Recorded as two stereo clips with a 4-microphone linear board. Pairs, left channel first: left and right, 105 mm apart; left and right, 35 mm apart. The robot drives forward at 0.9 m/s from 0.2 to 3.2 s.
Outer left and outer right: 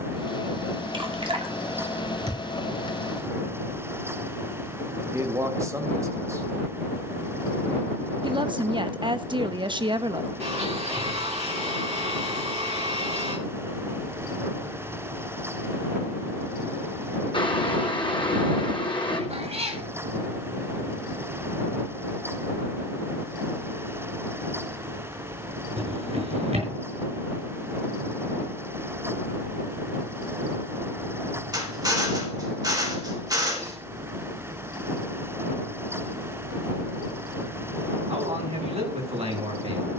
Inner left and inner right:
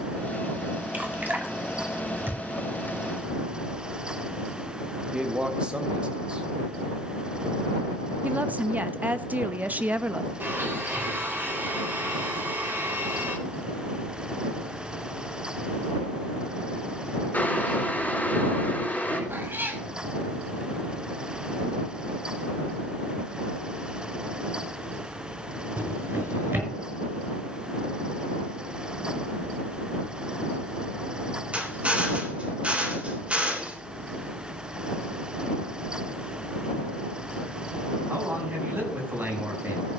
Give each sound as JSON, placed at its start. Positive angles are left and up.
{"t": 0.9, "sound": "dripping", "side_deg": -50, "distance_m": 2.5}
{"t": 2.3, "sound": "a thud", "side_deg": -75, "distance_m": 4.5}
{"t": 5.1, "sound": "a man speaking", "side_deg": -30, "distance_m": 1.7}
{"t": 8.2, "sound": "a woman speaking", "side_deg": -50, "distance_m": 0.9}
{"t": 10.4, "sound": "a blender", "side_deg": -85, "distance_m": 9.5}
{"t": 17.3, "sound": "boiling", "side_deg": 50, "distance_m": 4.0}
{"t": 19.3, "sound": "a cat meowing", "side_deg": -80, "distance_m": 2.5}
{"t": 25.8, "sound": "a drawer", "side_deg": -80, "distance_m": 5.5}
{"t": 31.5, "sound": "a drill", "side_deg": -35, "distance_m": 3.5}
{"t": 38.1, "sound": "a man speaking", "side_deg": -85, "distance_m": 7.0}